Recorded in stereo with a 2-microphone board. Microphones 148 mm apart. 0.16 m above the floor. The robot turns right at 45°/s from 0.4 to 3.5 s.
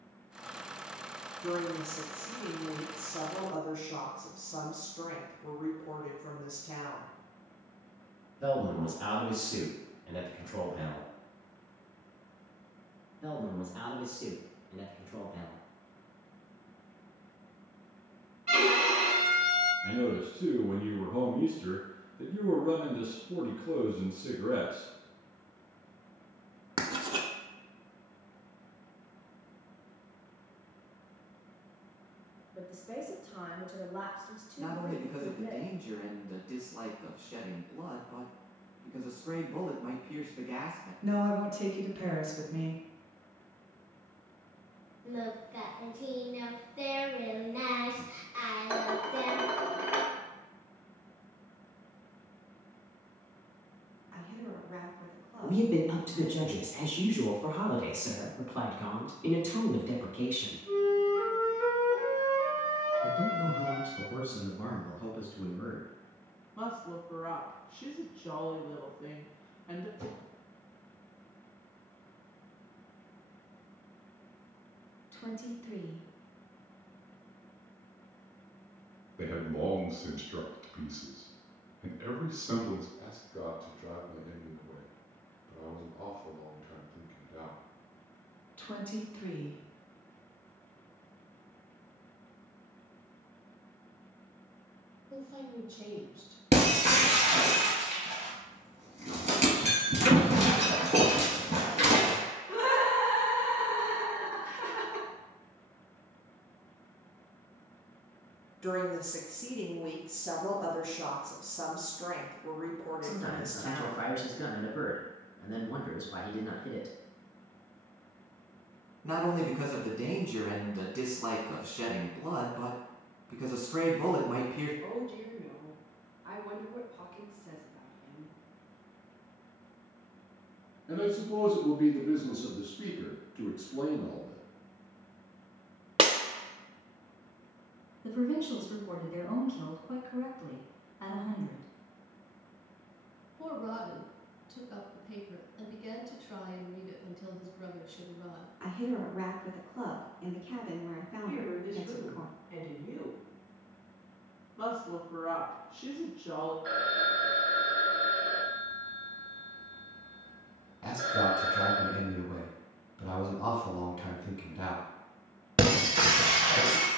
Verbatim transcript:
During the succeeding week, several other shocks of some strength were reported from this town. Feldman was out of his suit and at the control panel. Feldman was out of his suit and at the control panel. I noticed, too, when you were home Easter, that you were running to sporty clothes and cigarettes. But the space of time which had elapsed was too Not only because of the danger and the dislike of shedding blood, but because a stray bullet might pierce the gas mask. No, I won't take you to Paris with me. Look at the Tino, they're really nice. I love them. I hit her a rap with a club. We have been up to the judges as usual for holiday, sir, replied Gaunt, in a tone of deprecation. I don't know how much the horse in the barn will help us to emerge. Must look her up. She's a jolly little thing, and... Twenty-three. They had long since dropped to pieces, and every semblance asked God to drive my enemy away. But I was an awful long time thinking it out. Twenty-three. Who finally changed? During the succeeding week, several other shocks of some strength were reported Sometimes from this town. Sometimes a hunter fires his gun at a bird, and then wonders why he did not hit it. Not only because of the danger and the dislike of shedding blood, but because a stray bullet might pierce... Oh dear no. I wonder what Hawkins says about him. And I suppose it will be the business of the speaker to explain all that. The provincials reported their own killed quite correctly, at a hundred. Poor Robin took up the paper and began to try and read it until his brother should arrive. I hit her a rap with a club in the cabin where I found Here, her. Here, in this next room, to the corn. And in you. Must look her up. She's a jolly... Asked God to drive my enemy away, but I was an awful long time thinking it out.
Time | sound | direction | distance
1.4 | a woman speaking | 5° right | 1.2 m
8.4 | a man speaking | centre (ahead or behind) | 1.7 m
13.2 | a man speaking | 10° right (ahead or behind) | 1.6 m
18.5 | a violin | 50° right (ahead or behind) | 0.7 m
19.8 | a man speaking | 15° right (ahead or behind) | 1.7 m
26.8 | writing | 35° right (ahead or behind) | 0.5 m
32.5 | a woman speaking | 5° right (ahead or behind) | 1.6 m
34.6 | a man speaking | 10° right (ahead or behind) | 1.1 m
41.0 | a woman speaking | 45° right (ahead or behind) | 1.4 m
45.0 | singing | 10° right (ahead or behind) | 1.3 m
48.7 | dishes clattering | 15° right (ahead or behind) | 0.8 m
54.1 | a woman speaking | 15° right (ahead or behind) | 1.7 m
55.4 | a woman speaking | 15° right (ahead or behind) | 1.8 m
60.7 | a flute | 20° left (ahead or behind) | 1.4 m
63.0 | a man speaking | 15° left (ahead or behind) | 1.1 m
66.6 | a woman speaking | 10° left (ahead or behind) | 1.3 m
70.0 | a whoosh | 20° right (ahead or behind) | 1.9 m
75.1 | a woman speaking | 15° left (ahead or behind) | 1.1 m
79.2 | a man speaking | 20° right (ahead or behind) | 1.4 m
83.0 | a man speaking | 10° left (ahead or behind) | 1.6 m
88.6 | a woman speaking | 10° left (ahead or behind) | 1.3 m
95.1 | a woman speaking | 25° right (ahead or behind) | 1.9 m
96.5 | breaking glass | 50° right (ahead or behind) | 1.5 m
102.5 | laughter | 15° right (ahead or behind) | 1.0 m
108.6 | a woman speaking | 5° left (ahead or behind) | 2.0 m
113.0 | a man speaking | 20° left (ahead or behind) | 1.6 m
119.0 | a man speaking | 15° right (ahead or behind) | 1.4 m
124.8 | a woman speaking | 35° right (ahead or behind) | 1.6 m
130.9 | a man speaking | 10° left (ahead or behind) | 2.0 m
136.0 | breaking glass | 40° right (ahead or behind) | 0.7 m
138.0 | a woman speaking | 20° left (ahead or behind) | 1.4 m
143.4 | a woman speaking | centre (ahead or behind) | 1.0 m
148.6 | a woman speaking | 10° right (ahead or behind) | 1.7 m
151.3 | a woman speaking | 20° left (ahead or behind) | 1.6 m
154.6 | a woman speaking | 15° right (ahead or behind) | 1.8 m
156.6 | a phone ringing | 5° left (ahead or behind) | 2.0 m
160.8 | a man speaking | 20° left (ahead or behind) | 1.7 m
165.6 | breaking glass | 30° right (ahead or behind) | 1.0 m